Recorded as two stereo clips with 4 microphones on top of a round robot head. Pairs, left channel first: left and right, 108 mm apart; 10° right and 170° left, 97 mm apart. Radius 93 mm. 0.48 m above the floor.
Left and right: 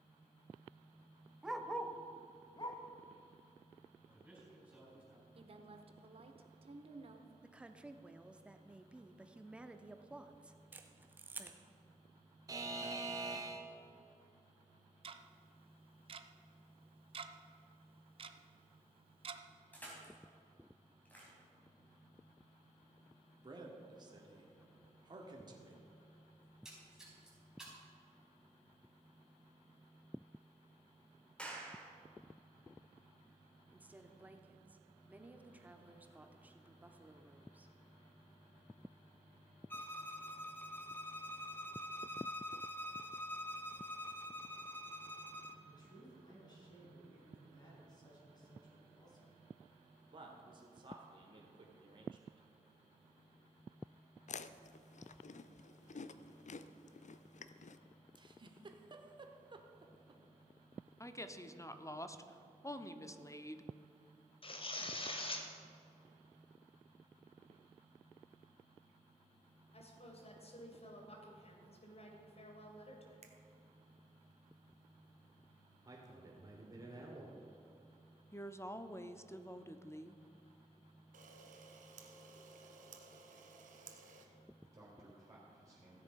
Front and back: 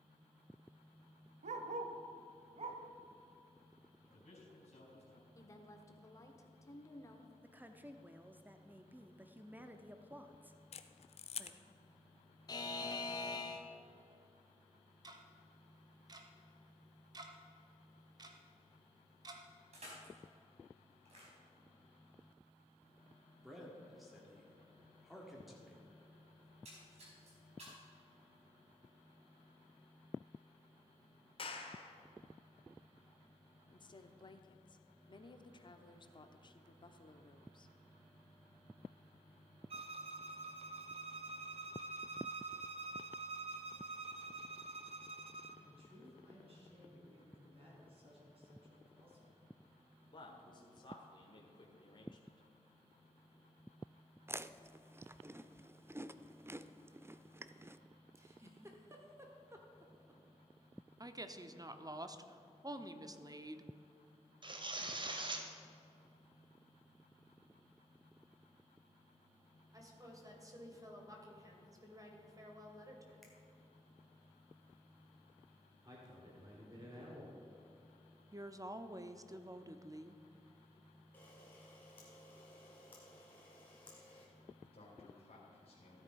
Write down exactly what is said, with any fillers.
He then left a polite, tender note. The country wails that may be, but humanity applauds. But Bread, said he, hearken to me. Instead of blankets, many of the travelers bought cheaper buffalo robes. In truth, I am ashamed of you to that is such an essential also. Black whistled softly and made a quick rearrangement. I guess he's not lost, only mislaid. I suppose that silly fellow Buckingham has been writing a farewell letter to him. I thought it might have been an animal. Yours always devotedly. Doctor clapped his hand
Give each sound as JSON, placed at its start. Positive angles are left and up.
{"t": 1.4, "sound": "a dog barking", "azimuth_deg": -175, "distance_m": 0.7}
{"t": 4.0, "sound": "a man speaking", "azimuth_deg": -10, "distance_m": 4.0}
{"t": 5.3, "sound": "a woman speaking", "azimuth_deg": -70, "distance_m": 1.2}
{"t": 7.4, "sound": "a woman speaking", "azimuth_deg": -155, "distance_m": 0.8}
{"t": 10.7, "sound": "a camera shutter", "azimuth_deg": -15, "distance_m": 0.8}
{"t": 12.5, "sound": "a buzzer", "azimuth_deg": -45, "distance_m": 1.3}
{"t": 15.0, "sound": "ticking", "azimuth_deg": -135, "distance_m": 0.7}
{"t": 19.7, "sound": "crushing", "azimuth_deg": 165, "distance_m": 4.5}
{"t": 23.4, "sound": "a man speaking", "azimuth_deg": -105, "distance_m": 1.7}
{"t": 26.4, "sound": "a splash", "azimuth_deg": -175, "distance_m": 5.0}
{"t": 31.4, "sound": "a clap", "azimuth_deg": 10, "distance_m": 1.7}
{"t": 33.7, "sound": "a woman speaking", "azimuth_deg": -20, "distance_m": 1.0}
{"t": 39.7, "sound": "a violin", "azimuth_deg": 160, "distance_m": 1.0}
{"t": 45.6, "sound": "a man speaking", "azimuth_deg": 145, "distance_m": 5.0}
{"t": 50.1, "sound": "a man speaking", "azimuth_deg": -50, "distance_m": 1.6}
{"t": 54.3, "sound": "chewing", "azimuth_deg": 100, "distance_m": 0.5}
{"t": 58.1, "sound": "a giggle", "azimuth_deg": -130, "distance_m": 1.2}
{"t": 61.0, "sound": "a woman speaking", "azimuth_deg": 140, "distance_m": 0.8}
{"t": 64.4, "sound": "tearing paper", "azimuth_deg": 130, "distance_m": 1.5}
{"t": 69.7, "sound": "a woman speaking", "azimuth_deg": 115, "distance_m": 2.0}
{"t": 73.2, "sound": "a finger snap", "azimuth_deg": -100, "distance_m": 1.5}
{"t": 75.8, "sound": "a man speaking", "azimuth_deg": -140, "distance_m": 2.0}
{"t": 78.3, "sound": "a woman speaking", "azimuth_deg": 140, "distance_m": 0.8}
{"t": 81.1, "sound": "a camera shutter", "azimuth_deg": -90, "distance_m": 1.3}
{"t": 84.6, "sound": "a man speaking", "azimuth_deg": -30, "distance_m": 3.0}